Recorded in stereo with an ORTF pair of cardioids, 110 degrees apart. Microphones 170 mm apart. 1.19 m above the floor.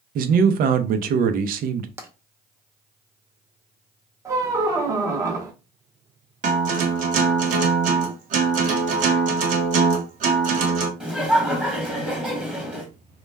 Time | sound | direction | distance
0.1 | a man speaking | 60° right | 0.6 m
2.0 | tapping | 15° right | 0.6 m
4.2 | a squeak | 20° right | 0.7 m
6.4 | a guitar | 50° right | 1.0 m
11.0 | laughter | 5° right | 1.0 m